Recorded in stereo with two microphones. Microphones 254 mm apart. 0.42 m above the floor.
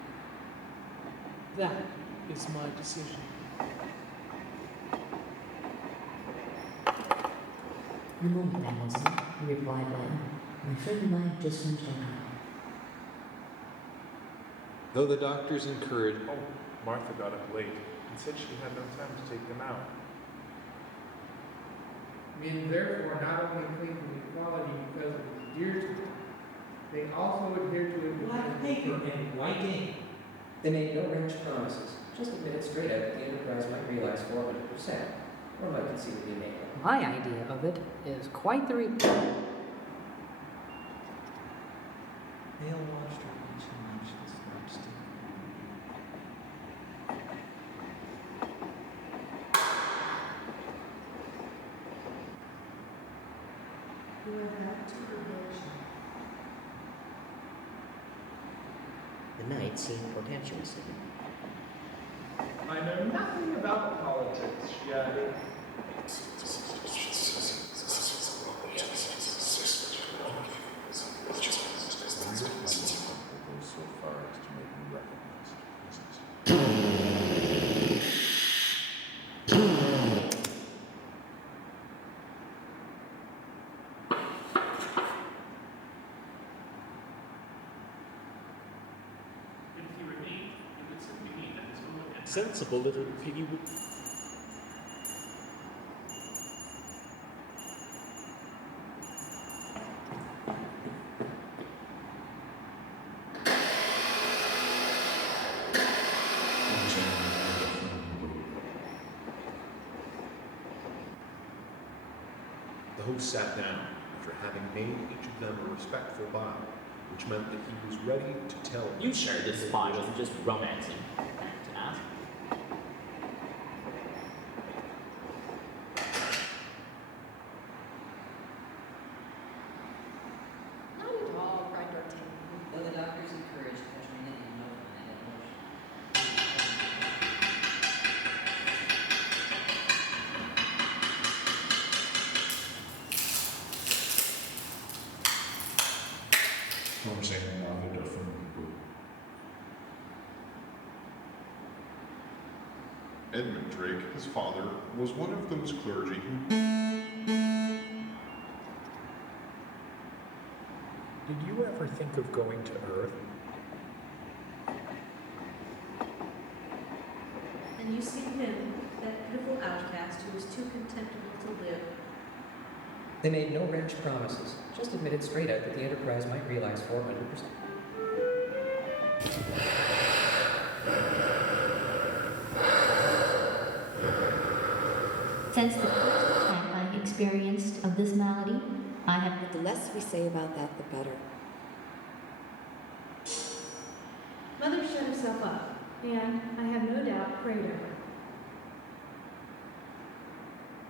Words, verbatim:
That is my decision. You moved then, wasn't it? He replied then. My friend and I just finished our night. Though the doctors encouraged... Oh, Martha got up late and said she had no time to take them out. Men therefore not only cling to equality because it is dear to them, they also adhere to it. Black paper and white ink. They made no rash promises, just admitted straight out that the enterprise might realize four hundred percent, or might conceivably make it. My idea of it is quite the re- Dale watched her when she munched the slapstick. You are back to promotion. The night seemed portentous. I know nothing about politics, she added. So far as to make me recognize if he remained, it would simply mean that his own sensible little piggy would. The host sat down after having made each of them a respectful bow, which meant that he was ready to tell them. You sure this spy wasn't just romancing? To ask. Not at all, cried D'Artagnan. Though the doctors encouraged Catherine and no one had From saying another different group. Edmund Drake, his father, was one of those clergy who... Did you ever think of going to Earth? And you see him, that pitiful outcast who was too contemptible to live. They made no rash promises, just admitted straight out that the enterprise might realize four hundred percent. Since the first attack I experienced of this malady, I have... The less we say about that, the better. Mother shut herself up, and I have no doubt prayed over.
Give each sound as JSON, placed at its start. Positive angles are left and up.
{"t": 1.5, "sound": "a woman speaking", "side_deg": -25, "distance_m": 1.2}
{"t": 6.9, "sound": "a running tap", "side_deg": -5, "distance_m": 0.6}
{"t": 8.2, "sound": "a woman speaking", "side_deg": 15, "distance_m": 1.8}
{"t": 14.9, "sound": "a man speaking", "side_deg": 20, "distance_m": 1.0}
{"t": 16.3, "sound": "a man speaking", "side_deg": 5, "distance_m": 1.6}
{"t": 22.4, "sound": "a man speaking", "side_deg": 40, "distance_m": 5.0}
{"t": 28.2, "sound": "a man speaking", "side_deg": 25, "distance_m": 4.5}
{"t": 30.6, "sound": "a man speaking", "side_deg": -30, "distance_m": 5.5}
{"t": 36.8, "sound": "a man speaking", "side_deg": 0, "distance_m": 1.1}
{"t": 39.0, "sound": "a door slam", "side_deg": 35, "distance_m": 7.0}
{"t": 42.6, "sound": "a man speaking", "side_deg": 50, "distance_m": 1.8}
{"t": 49.5, "sound": "a clap", "side_deg": -40, "distance_m": 3.0}
{"t": 54.2, "sound": "a woman speaking", "side_deg": 70, "distance_m": 2.5}
{"t": 59.4, "sound": "a man speaking", "side_deg": 35, "distance_m": 1.3}
{"t": 62.7, "sound": "a woman speaking", "side_deg": -5, "distance_m": 4.5}
{"t": 66.1, "sound": "whispering", "side_deg": 30, "distance_m": 1.4}
{"t": 72.2, "sound": "a man speaking", "side_deg": -25, "distance_m": 1.8}
{"t": 76.5, "sound": "a drill", "side_deg": -40, "distance_m": 2.0}
{"t": 80.3, "sound": "a finger snap", "side_deg": 0, "distance_m": 0.6}
{"t": 84.1, "sound": "a gunshot", "side_deg": 20, "distance_m": 1.6}
{"t": 89.7, "sound": "a man speaking", "side_deg": 60, "distance_m": 5.5}
{"t": 92.3, "sound": "a man speaking", "side_deg": 35, "distance_m": 0.9}
{"t": 93.7, "sound": "a bell", "side_deg": 20, "distance_m": 4.0}
{"t": 99.8, "sound": "footsteps", "side_deg": 5, "distance_m": 1.5}
{"t": 103.3, "sound": "a blender", "side_deg": 45, "distance_m": 5.0}
{"t": 106.7, "sound": "a man speaking", "side_deg": -65, "distance_m": 4.0}
{"t": 113.0, "sound": "a man speaking", "side_deg": -40, "distance_m": 1.6}
{"t": 119.0, "sound": "a man speaking", "side_deg": -20, "distance_m": 1.2}
{"t": 126.0, "sound": "a camera shutter", "side_deg": -65, "distance_m": 3.5}
{"t": 130.9, "sound": "a woman speaking", "side_deg": 55, "distance_m": 2.0}
{"t": 132.7, "sound": "a man speaking", "side_deg": -50, "distance_m": 6.5}
{"t": 136.1, "sound": "ticking", "side_deg": -45, "distance_m": 5.0}
{"t": 142.5, "sound": "a crack", "side_deg": -70, "distance_m": 4.0}
{"t": 147.0, "sound": "a man speaking", "side_deg": -40, "distance_m": 3.0}
{"t": 153.3, "sound": "a man speaking", "side_deg": 0, "distance_m": 2.5}
{"t": 156.5, "sound": "an alarm", "side_deg": -80, "distance_m": 4.0}
{"t": 161.3, "sound": "a man speaking", "side_deg": -50, "distance_m": 1.0}
{"t": 167.8, "sound": "a woman speaking", "side_deg": -60, "distance_m": 5.0}
{"t": 173.2, "sound": "a man speaking", "side_deg": 40, "distance_m": 2.0}
{"t": 177.5, "sound": "a flute", "side_deg": 35, "distance_m": 5.0}
{"t": 179.2, "sound": "breathing", "side_deg": -30, "distance_m": 0.9}
{"t": 185.5, "sound": "a woman speaking", "side_deg": -30, "distance_m": 2.5}
{"t": 189.4, "sound": "a woman speaking", "side_deg": 30, "distance_m": 0.9}
{"t": 193.2, "sound": "a chime", "side_deg": -5, "distance_m": 6.5}
{"t": 194.6, "sound": "a woman speaking", "side_deg": 55, "distance_m": 1.6}